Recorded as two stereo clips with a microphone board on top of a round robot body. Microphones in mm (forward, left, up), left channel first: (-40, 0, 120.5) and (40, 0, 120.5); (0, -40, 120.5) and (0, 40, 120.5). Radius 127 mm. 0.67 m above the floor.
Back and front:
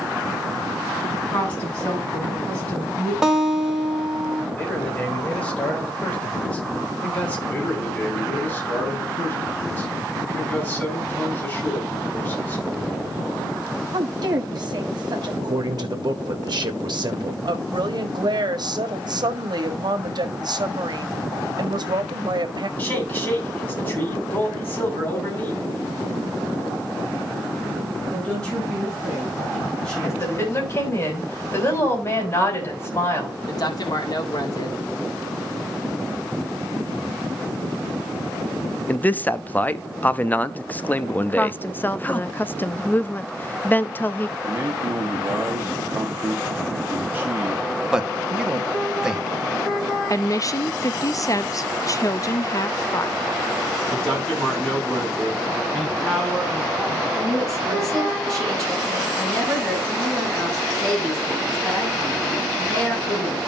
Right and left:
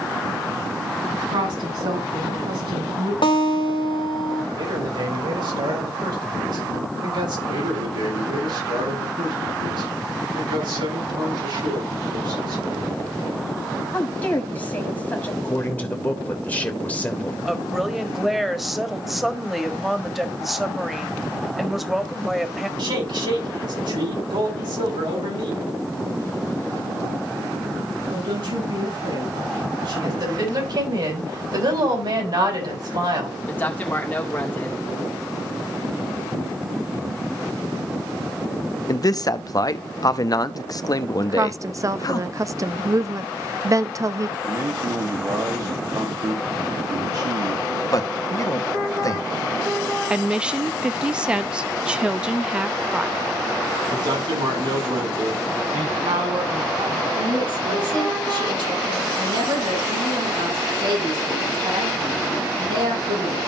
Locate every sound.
1.1 s a woman speaking: 105° left, 6 m
3.2 s a guitar: 85° right, 1.4 m
4.5 s a man speaking: 110° left, 4 m
7.5 s a man speaking: 110° left, 6.5 m
13.9 s a woman speaking: 25° right, 1.7 m
15.4 s a man speaking: 25° right, 1.6 m
17.4 s a woman speaking: straight ahead, 1.6 m
22.8 s a man speaking: 110° left, 6.5 m
28.1 s a woman speaking: 100° left, 8 m
30.0 s a woman speaking: 120° left, 5 m
33.5 s a man speaking: 155° right, 2.5 m
38.9 s a man speaking: 115° right, 0.8 m
41.2 s a woman speaking: 120° left, 0.7 m
44.4 s a man speaking: 60° left, 1.7 m
47.9 s a man speaking: 80° right, 1.6 m
50.1 s a woman speaking: 165° left, 0.6 m
53.9 s a man speaking: 100° left, 7.5 m
55.7 s a man speaking: 100° left, 2.5 m
57.1 s a woman speaking: 95° left, 8 m
59.2 s a woman speaking: 95° left, 7 m